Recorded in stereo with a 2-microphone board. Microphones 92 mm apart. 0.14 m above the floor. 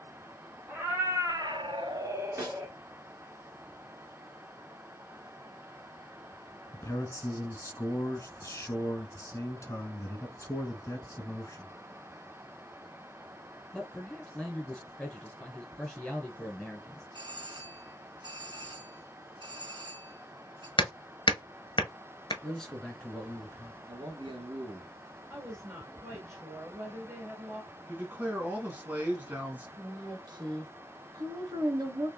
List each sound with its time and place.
0.7 s a cat meowing: 20° right (ahead or behind), 1.7 m
2.4 s a snare drum: 35° right (ahead or behind), 2.5 m
6.7 s a man speaking: 30° left (ahead or behind), 1.4 m
13.7 s a man speaking: 5° left (ahead or behind), 1.5 m
17.1 s a doorbell: 50° right (ahead or behind), 2.5 m
20.8 s hammering: 60° left (ahead or behind), 1.1 m
22.4 s a man speaking: 5° left (ahead or behind), 1.9 m
23.9 s a man speaking: 60° right (ahead or behind), 2.5 m
25.3 s a woman speaking: 30° right (ahead or behind), 2 m
27.9 s a man speaking: 20° right (ahead or behind), 1.4 m
29.8 s a woman speaking: 50° right (ahead or behind), 2.5 m